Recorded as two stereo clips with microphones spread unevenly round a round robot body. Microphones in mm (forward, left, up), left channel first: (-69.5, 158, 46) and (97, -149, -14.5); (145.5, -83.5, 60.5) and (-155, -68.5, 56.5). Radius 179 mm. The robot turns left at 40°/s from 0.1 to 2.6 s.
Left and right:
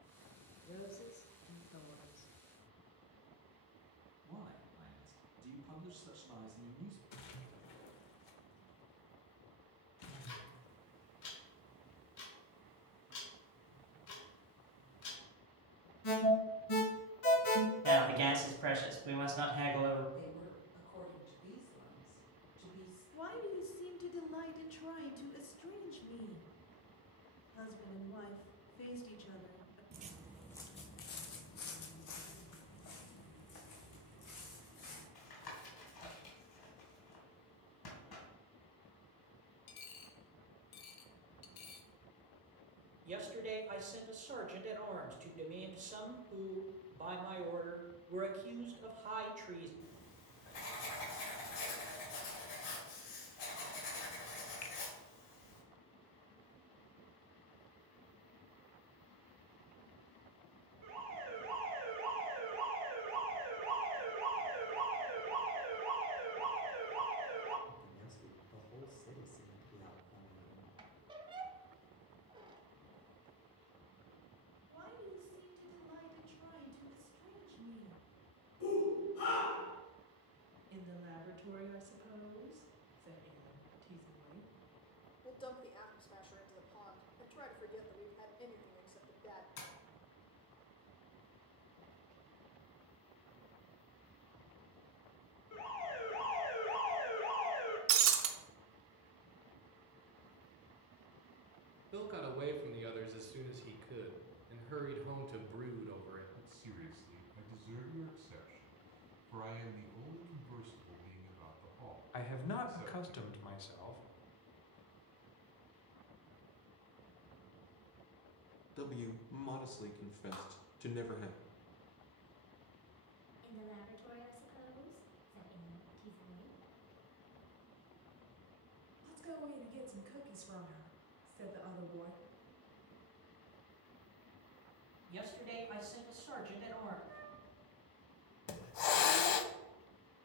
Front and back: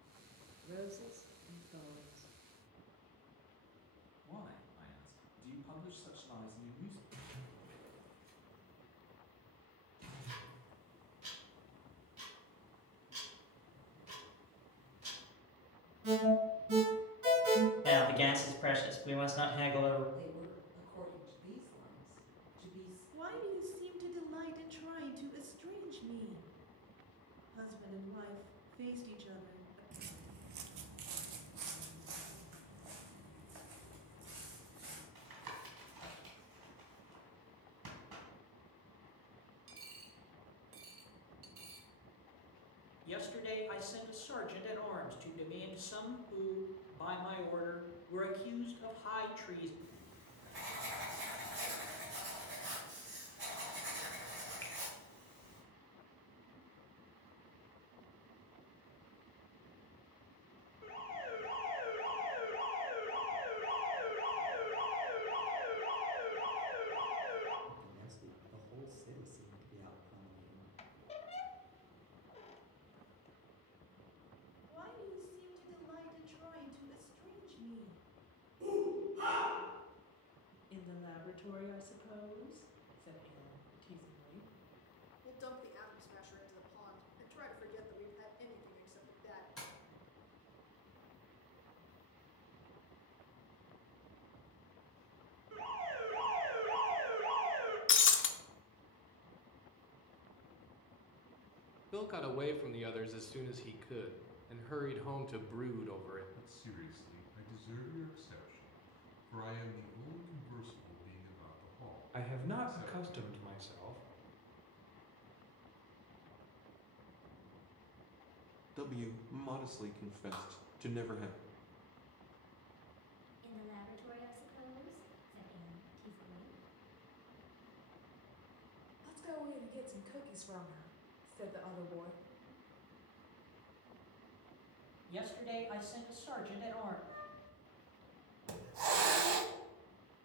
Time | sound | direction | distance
0.6 | a woman speaking | 170° right | 0.8 m
4.2 | a man speaking | 85° right | 3 m
7.1 | a splash | 115° left | 1.0 m
10.0 | ticking | 110° left | 3 m
16.0 | an alarm | 145° left | 3.5 m
17.8 | a man speaking | 70° right | 2.5 m
20.1 | a woman speaking | 120° left | 2.5 m
23.1 | a woman speaking | 165° left | 1.1 m
29.9 | footsteps | 125° right | 0.5 m
35.1 | tapping | 150° left | 3 m
39.7 | a dropped coin | 130° left | 0.9 m
43.0 | a man speaking | 15° right | 1.4 m
49.8 | writing | 125° left | 2.5 m
54.6 | a finger snap | 80° left | 0.8 m
60.8 | an alarm | 60° right | 2.0 m
67.7 | a man speaking | straight behind | 1.3 m
70.8 | a squeak | 45° right | 0.6 m
74.7 | a woman speaking | 95° right | 2.5 m
78.6 | a shout | 110° left | 3 m
80.7 | a woman speaking | 70° right | 1.6 m
85.2 | a woman speaking | 40° left | 1.0 m
89.6 | tapping | 85° left | 2.5 m
95.5 | an alarm | 155° left | 1.2 m
97.9 | breaking glass | 45° right | 0.9 m
101.9 | a man speaking | 90° right | 1.0 m
106.3 | a man speaking | 50° right | 3 m
112.1 | a man speaking | 115° left | 1.0 m
118.8 | a man speaking | 100° left | 0.7 m
120.3 | a clap | 155° left | 2.5 m
123.4 | a woman speaking | 165° left | 1.8 m
129.0 | a woman speaking | 110° right | 1.6 m
135.1 | a man speaking | 95° right | 3.5 m
137.1 | a flute | 115° right | 1.4 m
138.5 | a hiss | 145° left | 0.5 m